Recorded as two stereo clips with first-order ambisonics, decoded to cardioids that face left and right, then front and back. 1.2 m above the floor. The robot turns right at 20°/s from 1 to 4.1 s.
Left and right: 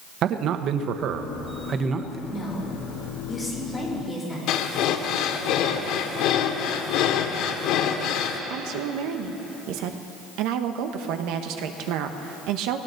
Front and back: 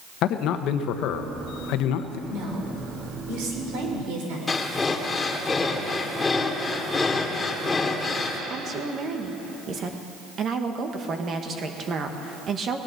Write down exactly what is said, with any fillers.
Had it not been for her, I do not think. No. You see plainly he is not. Once you will marry me, he said, and I will go before the magistrate tomorrow, and show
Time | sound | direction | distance
0.2 | a man speaking | 40° right | 1.0 m
2.3 | a woman speaking | 150° left | 4 m
4.5 | breathing | 75° left | 1.2 m
8.5 | a woman speaking | 115° right | 1.2 m